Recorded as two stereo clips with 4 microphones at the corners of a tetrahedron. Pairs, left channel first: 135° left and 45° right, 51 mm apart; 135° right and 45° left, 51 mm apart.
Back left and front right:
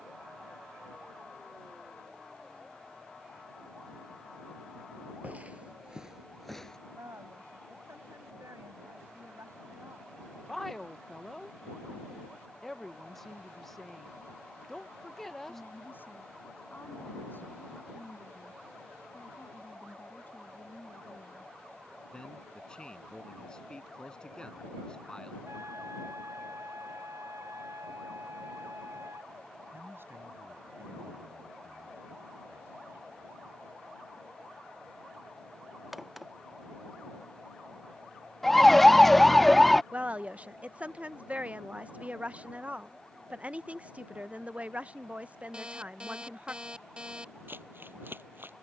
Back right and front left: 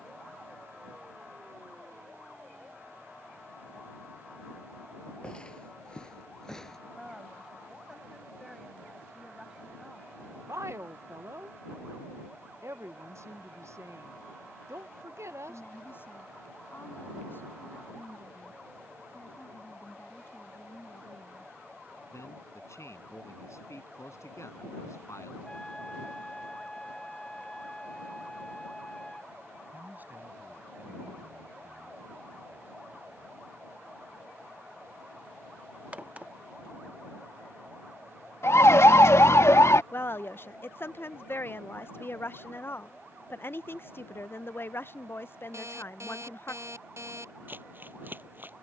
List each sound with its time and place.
5.2 s footsteps: 75° right; by 6.8 s 165° left
6.9 s a woman speaking: 35° right
10.4 s a woman speaking: 50° left
15.5 s a woman speaking: straight behind
22.1 s a man speaking: 150° right
25.4 s a flute: 60° right
29.7 s a man speaking: 5° right
35.9 s a crack: 35° left
38.4 s a siren: 140° right
39.9 s a woman speaking: 105° right
45.5 s an alarm clock: 25° left
47.5 s crumpling: straight ahead